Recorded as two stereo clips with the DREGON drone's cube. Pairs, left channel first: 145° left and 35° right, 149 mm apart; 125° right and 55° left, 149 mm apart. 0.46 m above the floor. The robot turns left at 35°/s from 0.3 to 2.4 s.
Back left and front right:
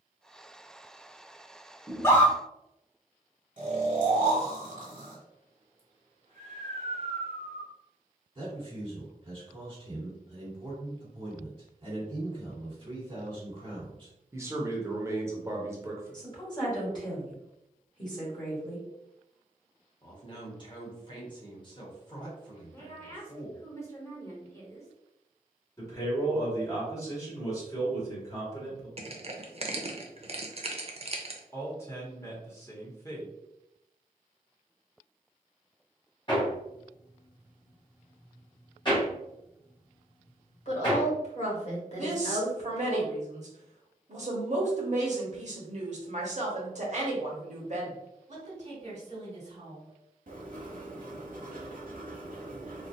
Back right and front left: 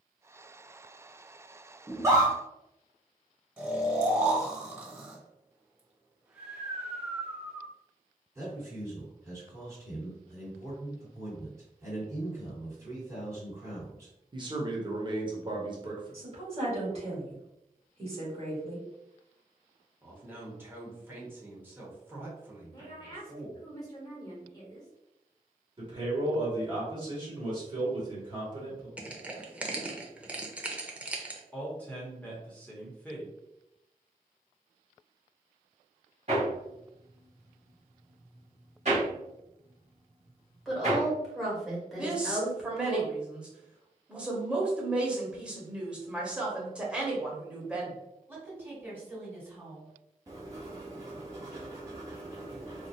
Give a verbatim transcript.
That refusal has cost him an important appointment and an income of three thousand crowns. He surveyed the remains of Bobby's breakfast. Suppose I don't tell you, he said gravely. I've known Toad fancy himself frightfully. May I ask who Mister Mannion is? The payroll of the opposition was filled with incompetent people. All ten met the same fate. But all profit that this, is out for many reasons, was a most amazing piece of news to myself and to anyone who knew Ben. Let them take their silliness home.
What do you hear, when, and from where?
1.9 s a scream: 100° left, 0.8 m; by 2.3 s 85° left, 0.8 m
3.6 s snoring: 20° right, 1.7 m
8.3 s a man speaking: 5° right, 1.8 m
14.3 s a man speaking: 25° left, 0.8 m
16.1 s a woman speaking: 90° left, 2.0 m
20.0 s a man speaking: 120° left, 1.2 m
22.7 s a woman speaking: 160° right, 1.2 m
25.8 s a man speaking: 90° left, 1.7 m
29.0 s crushing: 20° right, 0.5 m
31.5 s a man speaking: 175° left, 1.1 m
36.3 s hammering: 90° left, 1.8 m
40.6 s a woman speaking: 145° left, 1.6 m
42.0 s a woman speaking: 25° right, 1.2 m
48.3 s a woman speaking: 20° right, 1.8 m
50.3 s writing: 10° right, 0.9 m